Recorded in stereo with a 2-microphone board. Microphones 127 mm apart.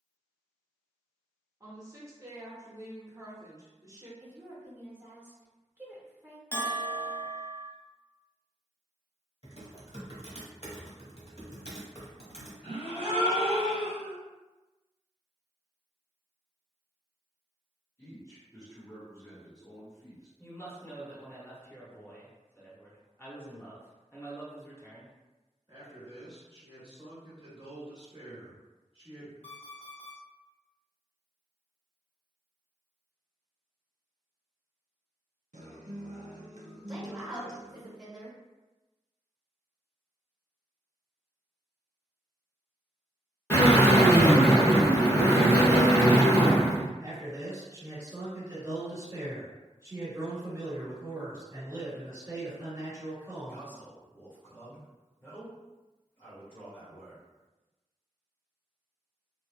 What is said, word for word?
On the sixth day after leaving Carthage, the ship... If your opinion is asked, give it faith. Each is to represent its own feast. You must know that when I left here a boy, said Edward, I was in love, and my love was returned. After this, she had sunk into dull despair. She had... Let you out, said the fiddler. After this, she had sunk into dull despair. She had grown familiar with horrors and lived in a state of unnatural calm. Counsel, wolf come? No? I will draw that word.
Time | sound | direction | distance
1.6 | a woman speaking | 25° right (ahead or behind) | 0.9 m
4.2 | a woman speaking | 15° right (ahead or behind) | 0.8 m
6.5 | a bell | 20° left (ahead or behind) | 0.6 m
9.4 | typing on a keyboard | 55° left (ahead or behind) | 0.8 m
12.6 | a gasp | 45° left (ahead or behind) | 1.8 m
18.0 | a man speaking | 30° left (ahead or behind) | 1.2 m
20.4 | a woman speaking | 20° left (ahead or behind) | 0.8 m
25.7 | a man speaking | 35° right (ahead or behind) | 1.2 m
29.4 | an alarm clock | 65° left (ahead or behind) | 1.2 m
35.5 | a guitar | 75° right (ahead or behind) | 1.2 m
36.9 | a woman speaking | centre (ahead or behind) | 1.7 m
43.5 | a drill | 20° left (ahead or behind) | 1.2 m
47.0 | a man speaking | 25° right (ahead or behind) | 1.9 m
53.5 | a man speaking | 15° left (ahead or behind) | 1.2 m